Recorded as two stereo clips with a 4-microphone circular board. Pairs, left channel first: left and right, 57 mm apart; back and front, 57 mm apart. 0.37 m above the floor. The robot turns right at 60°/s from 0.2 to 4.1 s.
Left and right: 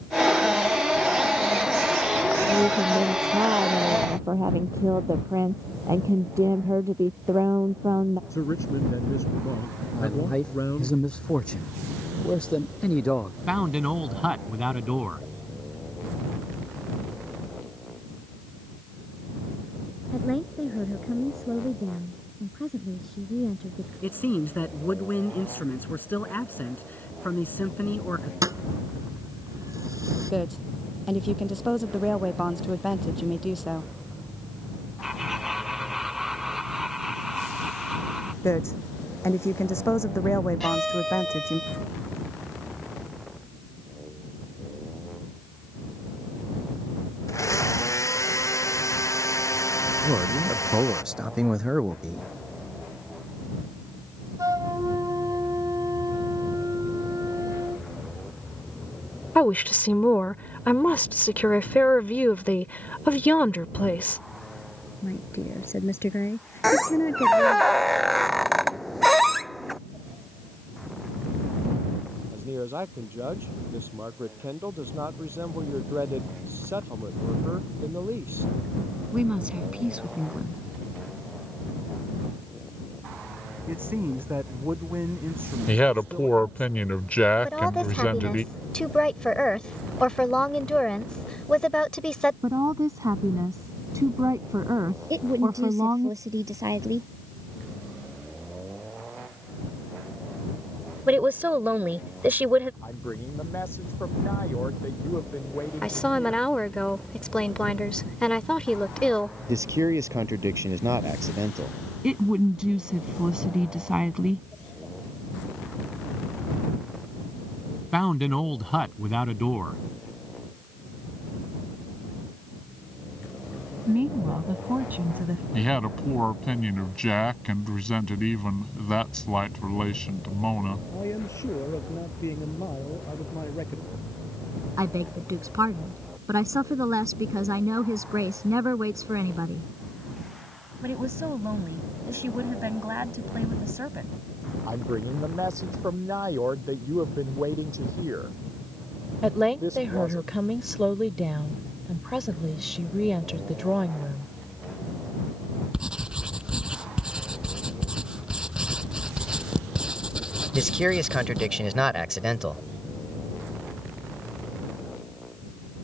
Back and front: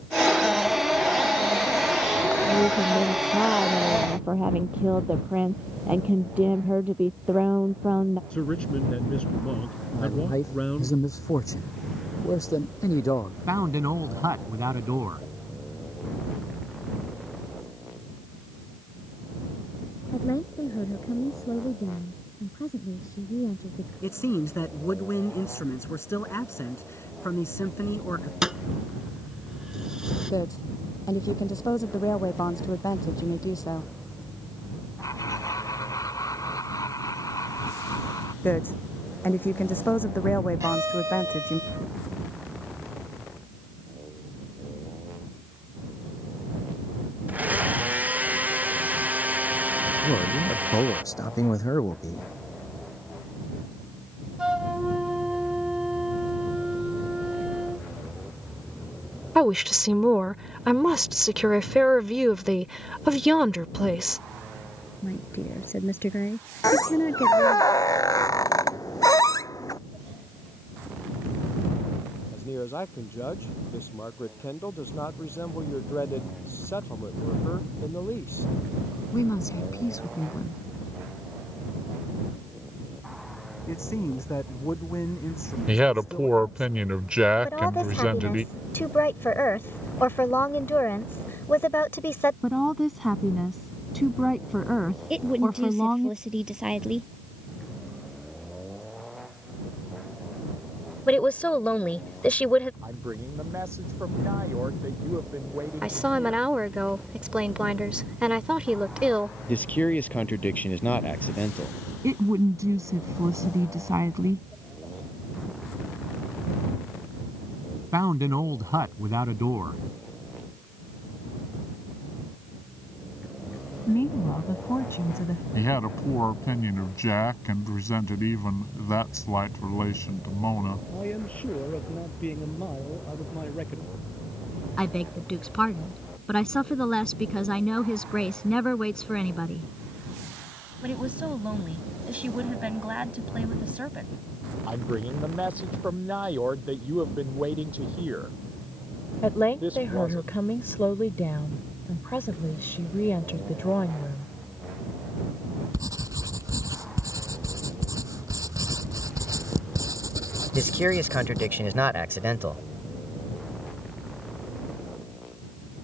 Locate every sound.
2.5 s a woman speaking: 160° right; by 8.2 s 60° right
8.3 s a man speaking: 110° left
9.9 s a man speaking: 160° left
13.5 s a man speaking: 15° right
20.1 s a woman speaking: 175° left
24.0 s a man speaking: 145° left
28.4 s a thud: 75° right
30.3 s a woman speaking: straight behind
35.0 s laughter: 175° right
38.4 s a woman speaking: 130° left
40.6 s a violin: 5° left
47.3 s a blender: 65° left
50.0 s a man speaking: 170° right
54.4 s a flute: 75° right
59.4 s a woman speaking: 80° left
65.0 s a woman speaking: 135° left
66.6 s a squeak: straight behind
72.3 s a man speaking: 135° right
79.1 s a woman speaking: 160° right
83.7 s a man speaking: 140° right
85.7 s a man speaking: 55° left
87.4 s a woman speaking: 160° left
92.4 s a woman speaking: 85° right
95.1 s a woman speaking: 75° right
101.1 s a woman speaking: 125° right
102.8 s a man speaking: 40° left
105.8 s a woman speaking: 40° left
109.5 s a man speaking: 115° right
112.0 s a woman speaking: 15° right
117.9 s a man speaking: straight ahead
123.9 s a woman speaking: 145° right
125.5 s a man speaking: 165° left
130.9 s a man speaking: 120° left
134.8 s a woman speaking: 100° right
140.8 s a woman speaking: 65° right
144.7 s a man speaking: 65° right
149.2 s a woman speaking: 175° right
155.7 s writing: 15° right
160.6 s a man speaking: 15° right